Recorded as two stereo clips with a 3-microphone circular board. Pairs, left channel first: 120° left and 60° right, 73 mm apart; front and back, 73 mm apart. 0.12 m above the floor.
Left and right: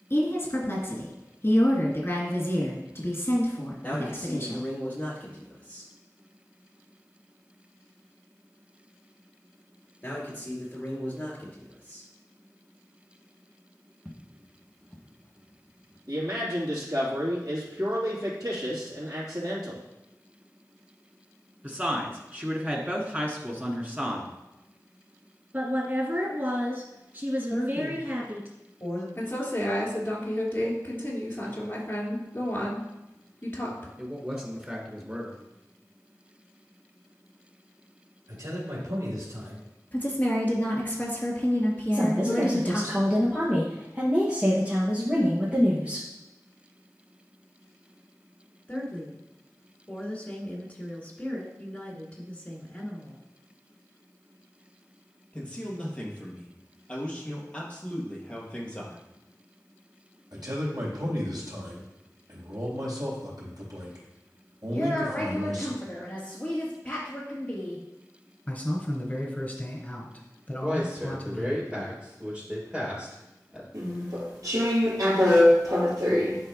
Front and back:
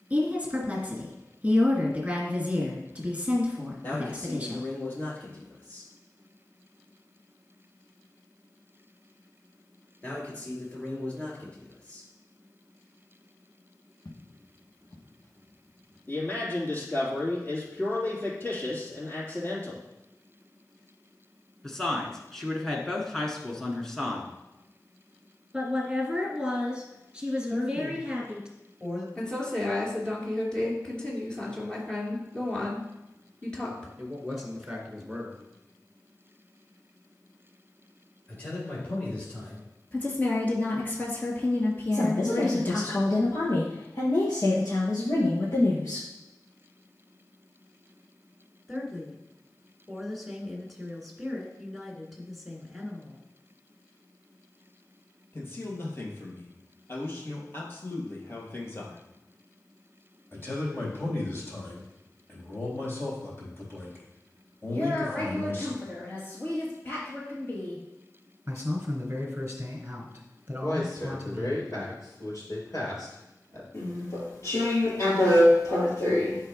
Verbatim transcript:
In his perplexity, he ordered the Grand Vizier to be sent for now an expedition. The ring was not continuous. Now I could see that the ring was not continuous. The imagined discovery is purely fictitious and accidental. Besides, she would have had both high schools on her side. But whatever it was, she was very happy. And so say I, said Don Quixote. Continue, Sancho, my friend. Go on. You talk. It won't lessen the fact of his murder. I tethered my pony this time. Princess Mary did not express her opinion of Pierre. Some visitors have just called in upon me, and they say the town is ringing with the news. Thirdly, or the same immaterial spirit united to the same animal. Conceal nothing from me. I wish to know absolutely how things are. I tethered my pony this time and rolled myself up into the blanket. Only You're a regular comforter and as sweet as patchwork can be. I saw from the very first day out that all I saw the very facts which they passed. During Emperor Part three.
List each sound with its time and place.
0.1 s a woman speaking: 125° left, 1.8 m
3.8 s a man speaking: 55° left, 2.5 m
10.0 s a man speaking: 65° left, 2.5 m
14.1 s footsteps: 25° left, 1.3 m; by 16.0 s 80° left, 1.2 m
16.1 s a man speaking: 55° right, 3.5 m
21.6 s a woman speaking: 75° right, 1.2 m
25.5 s a woman speaking: 105° right, 2 m
27.5 s a woman speaking: 90° left, 3.5 m
29.1 s a woman speaking: 70° left, 2.5 m
34.0 s a man speaking: 100° right, 1.4 m
38.3 s a man speaking: 65° right, 3.5 m
39.9 s a woman speaking: 60° left, 2.5 m
41.9 s a woman speaking: 10° left, 2.0 m
48.7 s a woman speaking: 95° left, 1.6 m
55.3 s a man speaking: 50° left, 2.5 m
60.3 s a man speaking: 50° right, 4 m
64.7 s a woman speaking: 50° left, 3 m
68.5 s a man speaking: 165° left, 1.2 m
70.6 s a man speaking: 15° left, 3.5 m
73.7 s chewing: 35° right, 3 m